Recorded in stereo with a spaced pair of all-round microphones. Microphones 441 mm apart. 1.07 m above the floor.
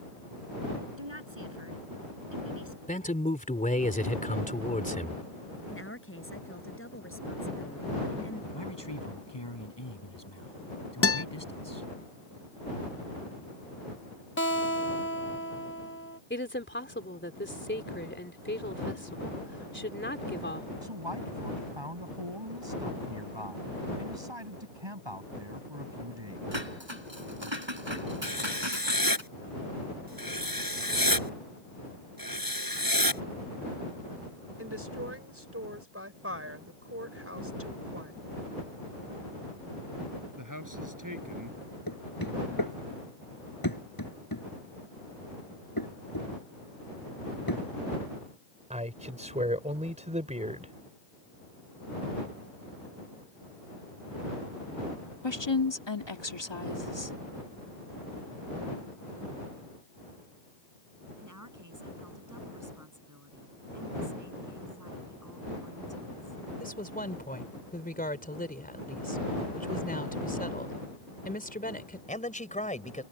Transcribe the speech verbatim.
Do not see it hurry. It may be... Phantom moved away as it had come towards him. In our case, I felt a double responsibility. And my retriever will carry an egg in his mouth to a great distance. It is impossible that this sacred and fatal festival should not give up. So Whiteford found a hole in the stump nearby and decided to camp out there for a few days. In destroying stores by fire, the courthouse took flight. The house is taken. I can swear only to the beard. Questions and exercises. In our case, I felt a double responsibility, and this made me anxiety all the more intense. This was one point, with regard to Lydia at least, which was now to be settled. And Mister Bennet could... And then she cried because...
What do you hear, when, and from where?
1.0 s a woman speaking: 80° right
2.9 s a man speaking: 15° left (ahead or behind)
5.7 s a woman speaking: 30° left (ahead or behind)
8.5 s a man speaking: 70° left (ahead or behind)
11.0 s a guitar: 30° left (ahead or behind)
14.4 s a guitar: 25° left (ahead or behind)
16.3 s a woman speaking: 25° left (ahead or behind)
20.8 s a man speaking: 85° right
26.5 s dishes clattering: 85° right
28.2 s writing: 50° right (ahead or behind)
34.6 s a woman speaking: 30° right (ahead or behind)
40.4 s a man speaking: 45° right (ahead or behind)
41.9 s knocking: 50° left (ahead or behind)
48.7 s a man speaking: 15° right (ahead or behind)
55.2 s a woman speaking: 75° left (ahead or behind)
61.2 s a woman speaking: 40° right (ahead or behind)
66.6 s a woman speaking: 20° left (ahead or behind)
72.1 s a man speaking: 15° left (ahead or behind)